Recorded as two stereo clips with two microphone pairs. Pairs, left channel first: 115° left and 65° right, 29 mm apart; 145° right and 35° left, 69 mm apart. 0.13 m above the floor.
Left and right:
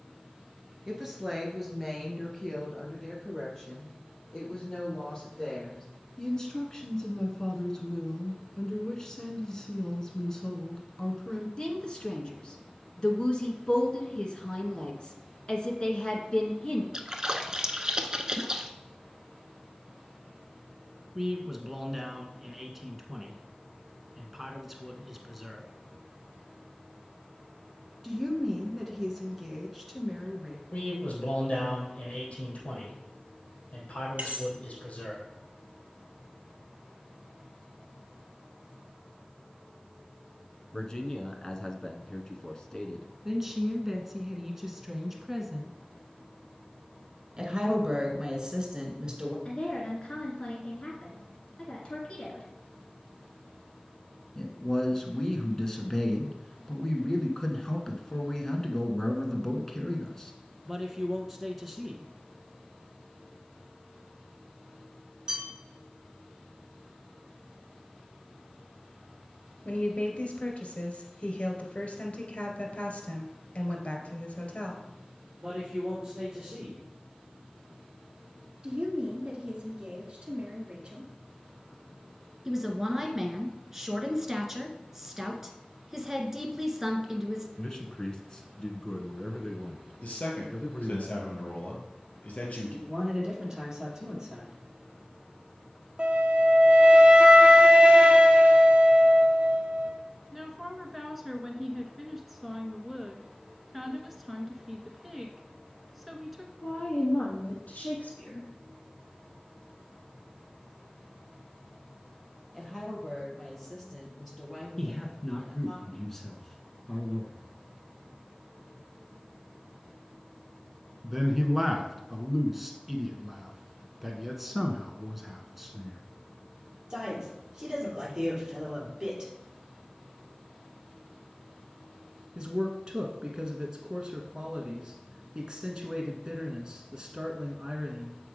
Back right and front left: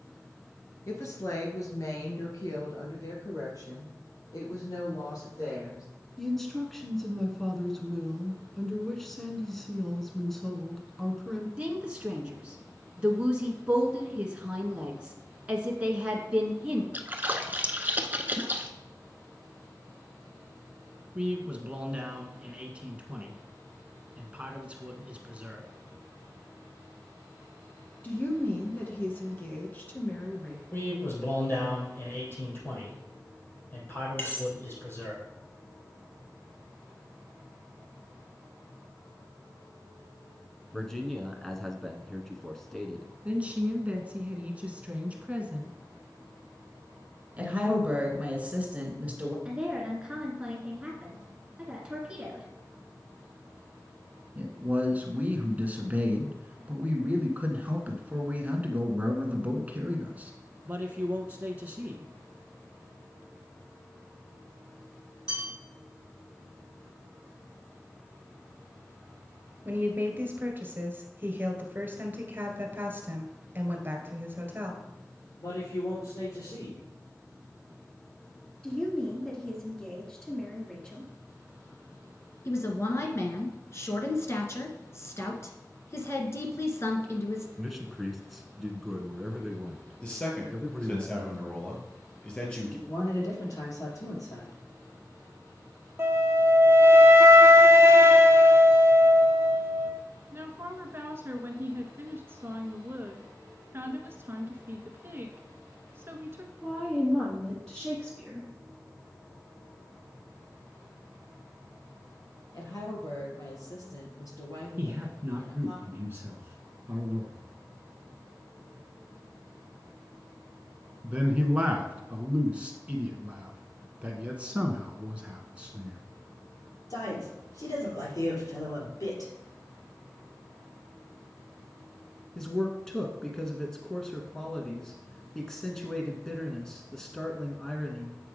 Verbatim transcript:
If a slave was maimed or killed under their correction, it was no loss of theirs. The instructions of my father's will, under which Sandy Seal has been sold, are peremptory. Name the strangers. The Woozy folded his hind legs as if they had been him. Weed was blown down in eighteen twenty, and part of its wood is preserved. Do you mean that he is engaged to marry Reed? Reed was blown down in eighteen twenty, and part of its wood is preserved. Virginia, as has been heretofore stated. Then she and Betsy had each a strange present. At Heidelberg, my assistant, Mister W- And there, an uncommon funny thing happened. I got torpedoed. It was we who disobeyed, but we really couldn't help it, for we had to go wherever the boat carried us. But if you won't stay to sea? When he had made these purchases, he hailed the first empty cab that passed him and went back to his hotel. But if you won't stay to sea? Do you mean that he is engaged to marry Rachel? He was a one-eyed man, short in stature, stout, his head deeply sunk into his... Mission priests did good wherever they went. The second, Everybody said Savonarola, is that you? One at a different time saw two inside. Now Farmer Bowser, when he had finished sawing the wood, found it was time to feed the pig. So he took Why in monument to Shakespeare. At Heidelberg, my assistant, Mister Wang. He hath not heard from himself, our Lord. Then he laughed, a loose, idiot laugh, that yet somehow was half a sneer. Besides, she doesn't like the old fellow a bit. His work took, because of its coarser qualities, the accentuated bitterness, the startling irony,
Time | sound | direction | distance
0.9 | a woman speaking | 140° right | 2.0 m
6.2 | a woman speaking | 135° left | 1.2 m
11.6 | a woman speaking | 95° left | 1.4 m
16.9 | a splash | 10° right | 0.7 m
21.1 | a man speaking | 15° left | 1.2 m
28.0 | a woman speaking | 155° right | 1.8 m
30.7 | a man speaking | 155° left | 3.5 m
34.2 | cutlery clinking | 90° right | 1.9 m
40.7 | a man speaking | 140° left | 1.1 m
43.2 | a woman speaking | 5° left | 1.3 m
47.4 | a woman speaking | 20° right | 1.9 m
49.5 | a woman speaking | 100° left | 2.0 m
54.4 | a man speaking | 65° left | 1.4 m
60.6 | a man speaking | 25° left | 1.1 m
65.3 | a bell | 135° right | 4 m
69.7 | a woman speaking | 90° left | 2 m
75.4 | a man speaking | 130° right | 3.5 m
78.6 | a woman speaking | 90° right | 1.6 m
82.5 | a woman speaking | 140° right | 1.4 m
87.6 | a man speaking | 125° left | 1.6 m
90.0 | a man speaking | 140° left | 2.5 m
92.9 | a man speaking | 135° right | 3 m
96.0 | a flute | 15° right | 1.0 m
100.3 | a woman speaking | 25° left | 1.3 m
106.6 | a woman speaking | 135° left | 3 m
112.5 | a woman speaking | 165° right | 3 m
114.8 | a man speaking | 50° left | 1.2 m
121.0 | a man speaking | 5° left | 1.1 m
126.9 | a man speaking | 135° right | 4 m
132.3 | a man speaking | 80° right | 1.1 m